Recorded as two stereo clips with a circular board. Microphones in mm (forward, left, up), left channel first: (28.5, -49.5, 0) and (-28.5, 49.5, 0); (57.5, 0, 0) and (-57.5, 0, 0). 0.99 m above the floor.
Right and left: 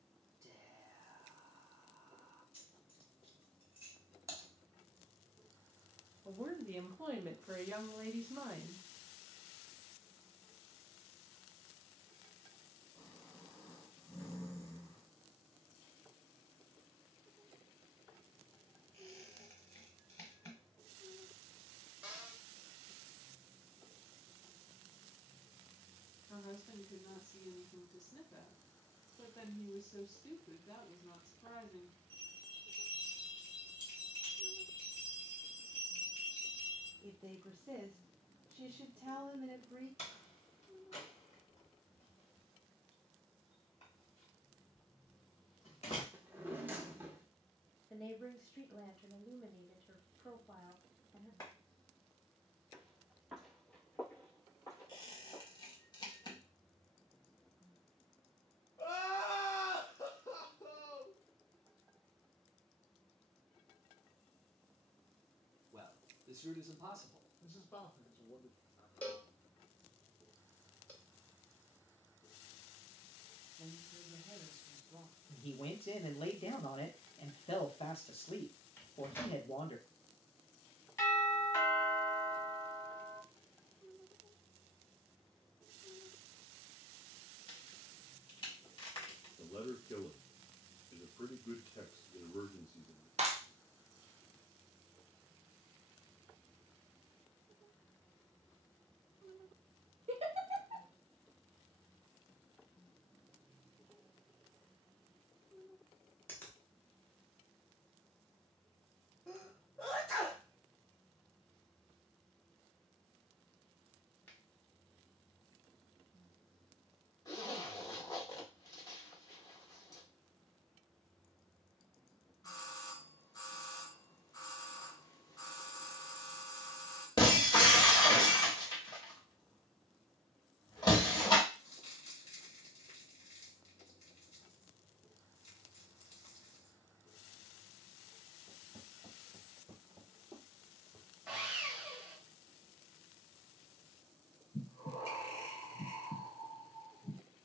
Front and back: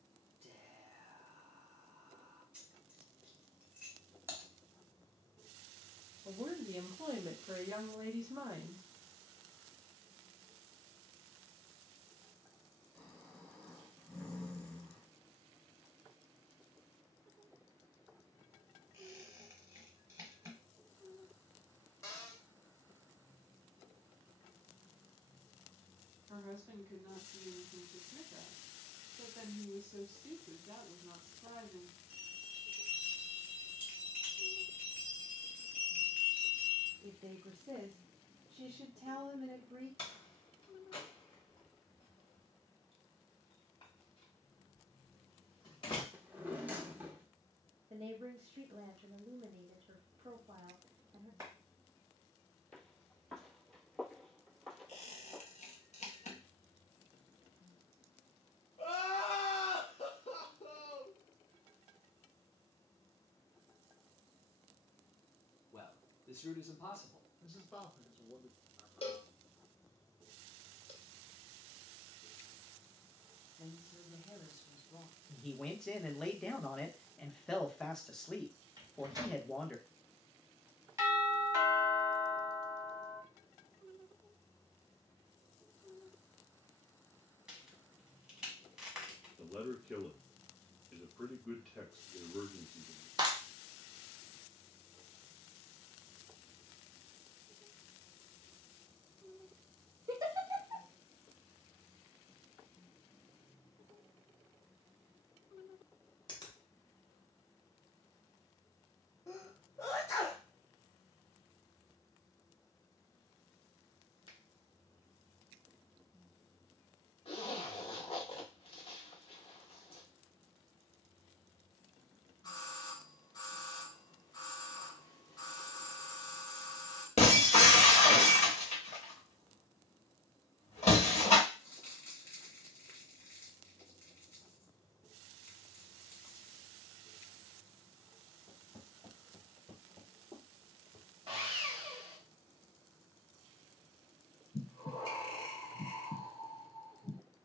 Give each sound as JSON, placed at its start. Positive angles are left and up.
{"t": 0.4, "sound": "whispering", "azimuth_deg": 180, "distance_m": 0.7}
{"t": 2.5, "sound": "keys jangling", "azimuth_deg": -100, "distance_m": 0.9}
{"t": 4.3, "sound": "typing on a keyboard", "azimuth_deg": 135, "distance_m": 0.7}
{"t": 6.2, "sound": "a woman speaking", "azimuth_deg": -175, "distance_m": 0.6}
{"t": 12.9, "sound": "snoring", "azimuth_deg": -60, "distance_m": 0.7}
{"t": 18.9, "sound": "a squeak", "azimuth_deg": -125, "distance_m": 1.4}
{"t": 22.0, "sound": "a cupboard door", "azimuth_deg": 45, "distance_m": 0.7}
{"t": 26.3, "sound": "a woman speaking", "azimuth_deg": -110, "distance_m": 1.3}
{"t": 32.1, "sound": "a bell", "azimuth_deg": 110, "distance_m": 0.7}
{"t": 37.0, "sound": "a woman speaking", "azimuth_deg": -175, "distance_m": 0.8}
{"t": 40.0, "sound": "a door slam", "azimuth_deg": -40, "distance_m": 1.2}
{"t": 46.1, "sound": "a drawer", "azimuth_deg": 145, "distance_m": 0.6}
{"t": 47.9, "sound": "a woman speaking", "azimuth_deg": -140, "distance_m": 1.0}
{"t": 51.4, "sound": "a clap", "azimuth_deg": -120, "distance_m": 1.3}
{"t": 52.7, "sound": "footsteps", "azimuth_deg": 75, "distance_m": 1.0}
{"t": 54.9, "sound": "a squeak", "azimuth_deg": -10, "distance_m": 0.7}
{"t": 58.8, "sound": "crying", "azimuth_deg": -5, "distance_m": 0.7}
{"t": 65.7, "sound": "a man speaking", "azimuth_deg": 60, "distance_m": 1.1}
{"t": 67.4, "sound": "a man speaking", "azimuth_deg": -70, "distance_m": 0.5}
{"t": 69.0, "sound": "a cowbell", "azimuth_deg": 15, "distance_m": 0.6}
{"t": 73.6, "sound": "a woman speaking", "azimuth_deg": 55, "distance_m": 1.0}
{"t": 75.3, "sound": "a man speaking", "azimuth_deg": -85, "distance_m": 0.6}
{"t": 78.8, "sound": "a microwave", "azimuth_deg": -130, "distance_m": 0.6}
{"t": 81.0, "sound": "a doorbell", "azimuth_deg": -120, "distance_m": 1.5}
{"t": 87.5, "sound": "a crack", "azimuth_deg": -100, "distance_m": 1.2}
{"t": 89.4, "sound": "a man speaking", "azimuth_deg": -90, "distance_m": 0.6}
{"t": 93.2, "sound": "a clap", "azimuth_deg": 130, "distance_m": 0.6}
{"t": 100.1, "sound": "a giggle", "azimuth_deg": 125, "distance_m": 0.6}
{"t": 106.3, "sound": "a finger snap", "azimuth_deg": 5, "distance_m": 0.8}
{"t": 109.3, "sound": "a sneeze", "azimuth_deg": 20, "distance_m": 0.7}
{"t": 114.3, "sound": "a finger snap", "azimuth_deg": -135, "distance_m": 1.1}
{"t": 117.2, "sound": "a zipper", "azimuth_deg": -10, "distance_m": 0.8}
{"t": 122.4, "sound": "a doorbell", "azimuth_deg": -25, "distance_m": 0.7}
{"t": 127.2, "sound": "breaking glass", "azimuth_deg": -10, "distance_m": 0.9}
{"t": 131.5, "sound": "crumpling", "azimuth_deg": -65, "distance_m": 1.0}
{"t": 138.5, "sound": "footsteps", "azimuth_deg": 70, "distance_m": 1.2}
{"t": 141.3, "sound": "sawing", "azimuth_deg": -160, "distance_m": 0.9}
{"t": 144.5, "sound": "breathing", "azimuth_deg": -35, "distance_m": 1.4}